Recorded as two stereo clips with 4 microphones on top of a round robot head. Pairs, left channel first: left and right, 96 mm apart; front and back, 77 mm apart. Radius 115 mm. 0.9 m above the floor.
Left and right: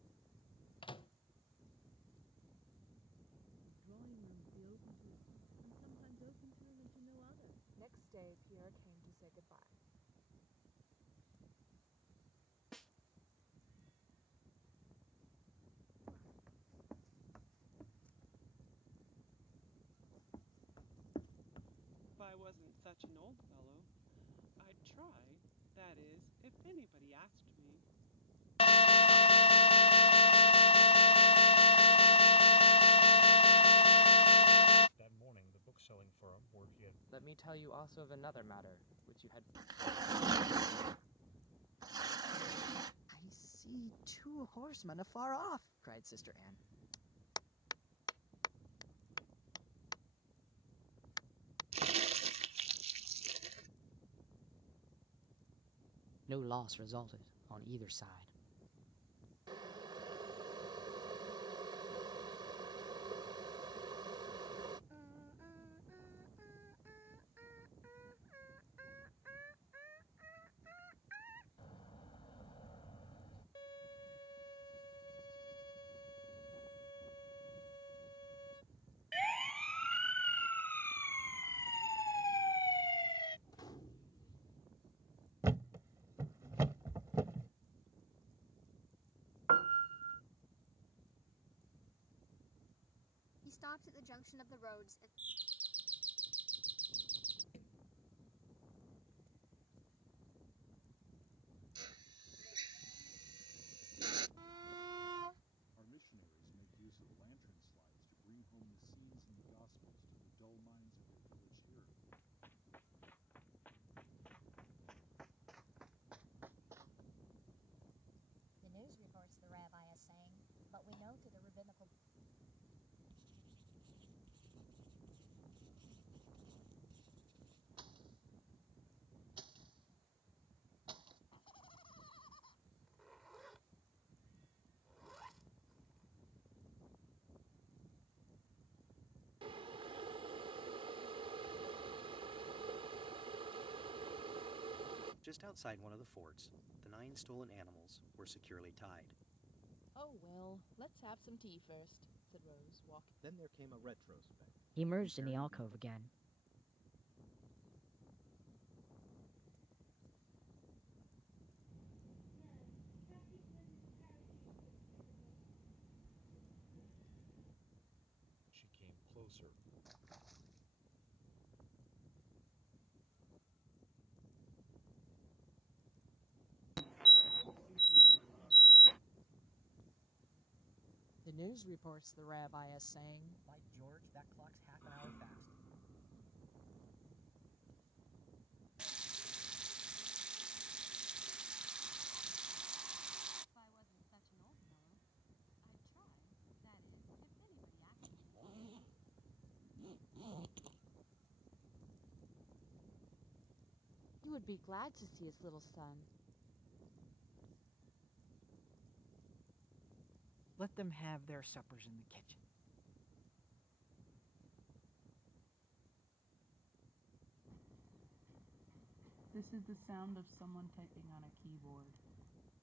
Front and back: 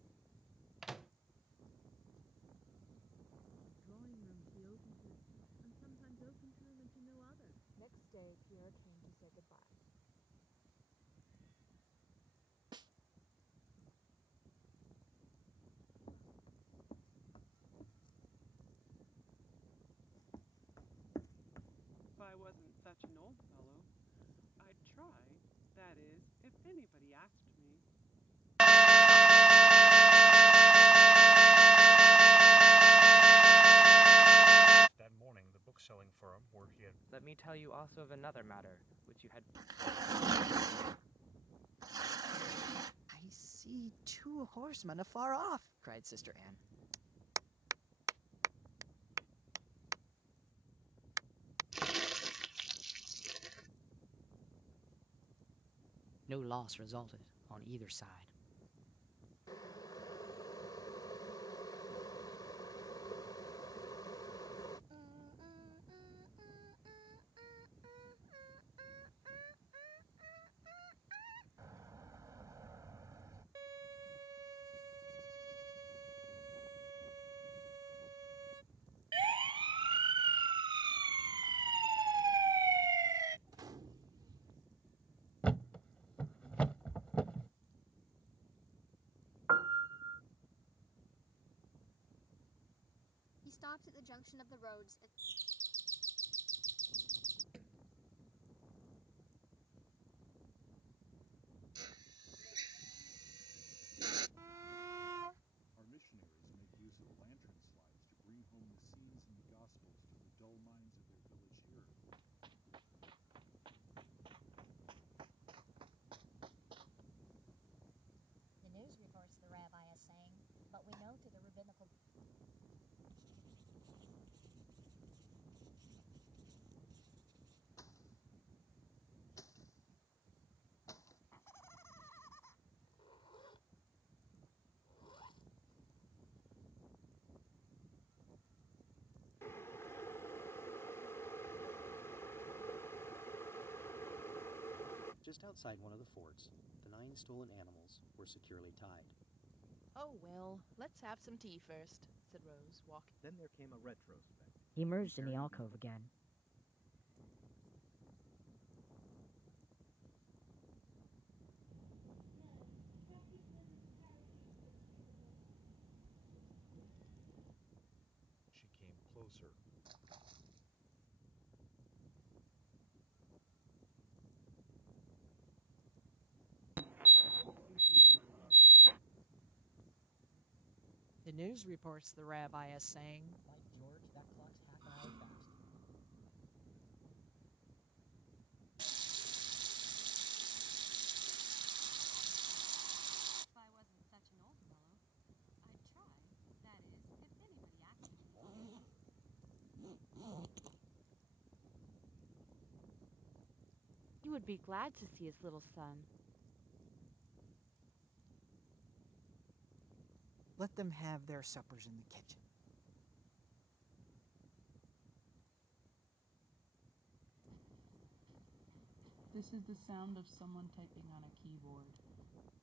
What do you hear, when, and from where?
0.8 s a microwave: 95° left
3.6 s a woman speaking: 90° right
7.8 s a woman speaking: 40° right
12.7 s a snare drum: 175° left
16.1 s footsteps: 15° right; by 23.1 s 60° left
22.2 s a woman speaking: 70° right
28.6 s an alarm: 100° left
35.0 s a man speaking: 95° left
37.1 s a man speaking: 65° left
39.5 s tearing paper: 140° right
43.1 s a man speaking: 140° left
46.9 s a clap: 135° left
51.7 s a crack: 90° right
56.3 s a man speaking: 90° right
59.5 s boiling: 45° right
64.9 s singing: 165° right
71.6 s a door slam: 135° left
73.5 s a violin: 145° left
79.1 s a siren: straight behind; by 83.4 s 135° left
83.5 s a gunshot: 145° left
85.4 s a thud: 70° right
89.5 s a piano: 120° right
93.5 s a woman speaking: 35° left
95.2 s a doorbell: 155° right
97.5 s a thud: 100° left
101.8 s a drill: 140° right
104.4 s a shout: 130° right
105.8 s a man speaking: 45° left
112.1 s running footsteps: 160° left; by 117.0 s 150° right
118.6 s a woman speaking: 145° right
120.9 s a drawer: 135° left
123.1 s writing: 135° right
127.8 s a pop: 55° right
131.3 s laughter: 60° left
132.8 s a zipper: straight ahead
139.4 s boiling: 60° right
145.2 s a man speaking: straight ahead
149.9 s a woman speaking: 90° left
153.2 s a man speaking: 55° right
154.8 s a man speaking: 10° right
161.7 s a child speaking: 175° left
168.5 s a man speaking: 85° right
169.8 s a splash: straight behind
176.8 s a fire alarm: 175° left
181.2 s a woman speaking: 105° left
183.5 s a man speaking: 25° right
184.8 s dishes clattering: 165° left
188.8 s a running tap: 170° right
193.6 s a woman speaking: 145° left
198.0 s a zipper: 130° right
204.2 s a woman speaking: 120° left
210.6 s a man speaking: 160° left
217.5 s typing on a keyboard: 160° right